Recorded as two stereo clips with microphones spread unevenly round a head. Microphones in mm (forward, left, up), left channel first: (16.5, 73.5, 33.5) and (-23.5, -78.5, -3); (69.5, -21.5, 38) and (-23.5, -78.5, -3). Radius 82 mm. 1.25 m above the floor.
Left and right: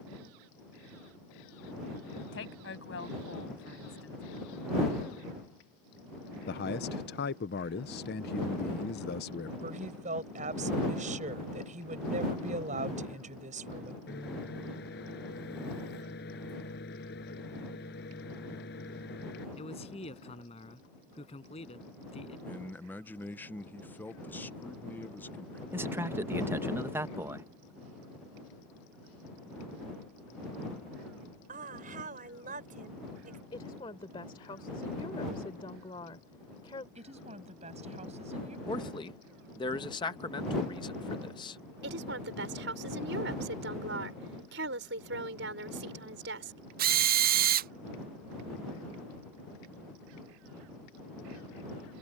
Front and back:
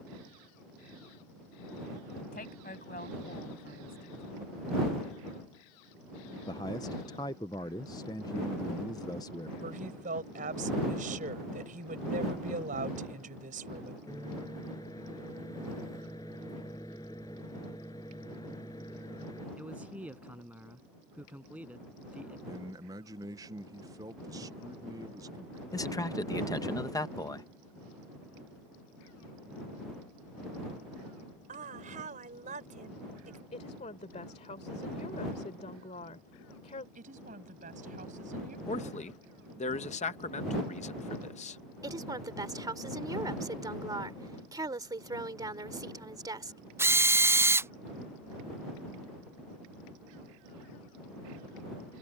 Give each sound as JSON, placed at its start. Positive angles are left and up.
{"t": 2.3, "sound": "a woman speaking", "azimuth_deg": 65}
{"t": 6.5, "sound": "a man speaking", "azimuth_deg": 105}
{"t": 9.6, "sound": "a woman speaking", "azimuth_deg": -155}
{"t": 14.1, "sound": "a microwave", "azimuth_deg": 100}
{"t": 19.6, "sound": "a man speaking", "azimuth_deg": 125}
{"t": 22.5, "sound": "a man speaking", "azimuth_deg": 160}
{"t": 25.7, "sound": "a man speaking", "azimuth_deg": -30}
{"t": 31.5, "sound": "a woman speaking", "azimuth_deg": -150}
{"t": 33.5, "sound": "a woman speaking", "azimuth_deg": 15}
{"t": 37.0, "sound": "a woman speaking", "azimuth_deg": -160}
{"t": 38.7, "sound": "a man speaking", "azimuth_deg": 10}
{"t": 41.8, "sound": "a woman speaking", "azimuth_deg": -90}
{"t": 46.8, "sound": "a drill", "azimuth_deg": -90}